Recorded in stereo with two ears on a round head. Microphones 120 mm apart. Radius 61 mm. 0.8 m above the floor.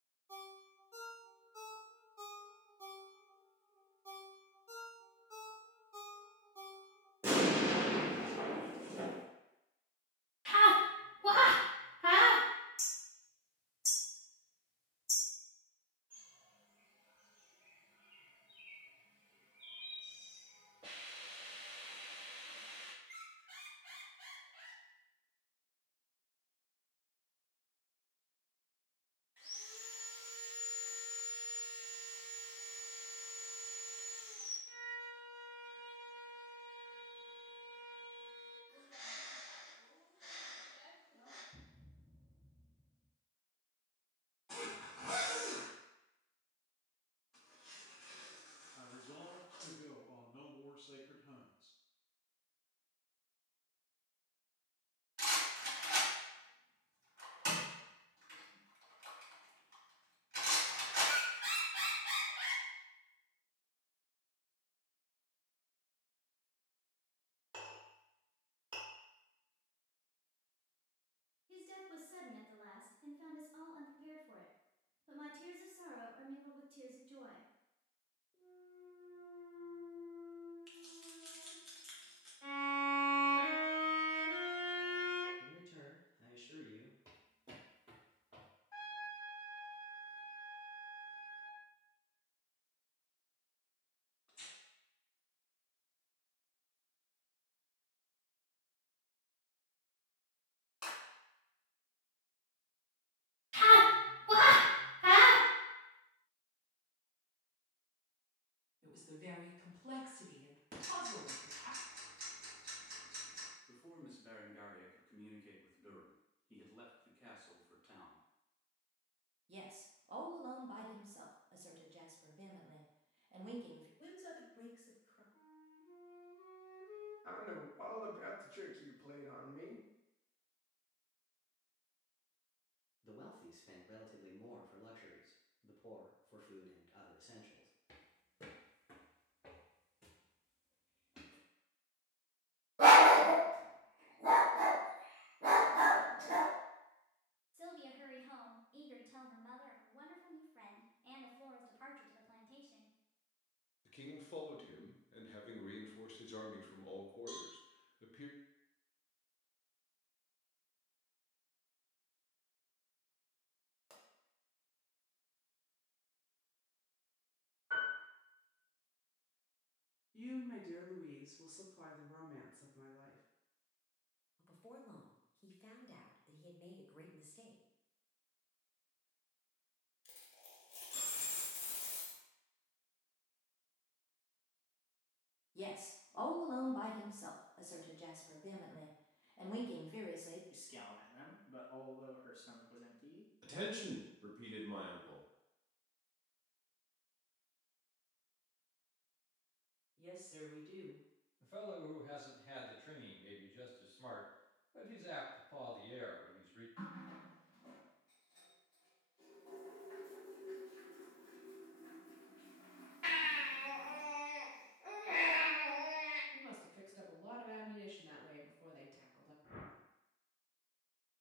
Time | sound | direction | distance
0.3 | a ringtone | 25° right (ahead or behind) | 0.6 m
7.2 | an explosion | 20° right (ahead or behind) | 0.7 m
10.4 | a scream | 5° right (ahead or behind) | 1.3 m
12.8 | hammering | centre (ahead or behind) | 1.6 m
16.1 | a bird | 15° right (ahead or behind) | 0.8 m
20.8 | a hiss | 35° right (ahead or behind) | 1.0 m
23.0 | a squeak | 70° right (ahead or behind) | 1.7 m
29.4 | sawing | 15° right (ahead or behind) | 0.9 m
34.7 | a violin | 30° left (ahead or behind) | 0.7 m
38.7 | a bird | centre (ahead or behind) | 1.2 m
41.5 | a thud | 35° right (ahead or behind) | 1.3 m
44.5 | a zipper | centre (ahead or behind) | 1.5 m
48.7 | a man speaking | 50° left (ahead or behind) | 1.4 m
55.2 | a rattle | 75° right (ahead or behind) | 1.7 m
61.0 | a squeak | 15° right (ahead or behind) | 1.4 m
67.5 | a clink | 40° right (ahead or behind) | 1.0 m
71.5 | a woman speaking | 45° right (ahead or behind) | 1.0 m
78.3 | a clunk | 20° left (ahead or behind) | 0.7 m
80.7 | keys jangling | centre (ahead or behind) | 0.7 m
82.4 | a violin | 15° right (ahead or behind) | 1.5 m
85.4 | a man speaking | 55° left (ahead or behind) | 1.4 m
87.0 | footsteps | 25° right (ahead or behind) | 1.1 m
88.7 | a trumpet | 20° left (ahead or behind) | 1.3 m
94.3 | tearing paper | 5° left (ahead or behind) | 1.6 m
100.8 | a clap | 5° right (ahead or behind) | 1.9 m
103.5 | a scream | 55° right (ahead or behind) | 1.7 m
108.8 | a woman speaking | 70° right (ahead or behind) | 1.6 m
110.7 | ticking | 65° right (ahead or behind) | 1.1 m
113.7 | a man speaking | 5° right (ahead or behind) | 0.9 m
119.5 | a woman speaking | 45° right (ahead or behind) | 0.6 m
124.0 | a woman speaking | 50° left (ahead or behind) | 1.2 m
125.3 | a flute | 30° left (ahead or behind) | 1.0 m
127.2 | a man speaking | 20° right (ahead or behind) | 1.6 m
133.0 | a man speaking | 30° left (ahead or behind) | 0.6 m
137.9 | footsteps | 25° left (ahead or behind) | 0.9 m
142.8 | a dog barking | 65° right (ahead or behind) | 0.9 m
147.5 | a woman speaking | 15° right (ahead or behind) | 0.9 m
153.8 | a man speaking | 55° left (ahead or behind) | 0.5 m
157.3 | a cowbell | 30° right (ahead or behind) | 0.6 m
163.9 | a pop | 5° right (ahead or behind) | 0.7 m
167.7 | a piano | 20° right (ahead or behind) | 1.5 m
170.1 | a woman speaking | 5° left (ahead or behind) | 1.7 m
174.4 | a woman speaking | 15° left (ahead or behind) | 0.6 m
180.1 | a dropped coin | 50° left (ahead or behind) | 0.6 m
185.6 | a woman speaking | 20° left (ahead or behind) | 0.6 m
190.5 | a man speaking | 45° left (ahead or behind) | 1.0 m
193.4 | a man speaking | 30° right (ahead or behind) | 0.8 m
200.0 | a woman speaking | 40° right (ahead or behind) | 1.4 m
201.4 | a man speaking | 20° left (ahead or behind) | 1.4 m
206.8 | a running tap | 30° left (ahead or behind) | 1.2 m
213.0 | a baby crying | 10° right (ahead or behind) | 1.4 m
216.3 | a woman speaking | 55° right (ahead or behind) | 1.3 m
219.4 | a whoosh | 55° left (ahead or behind) | 0.9 m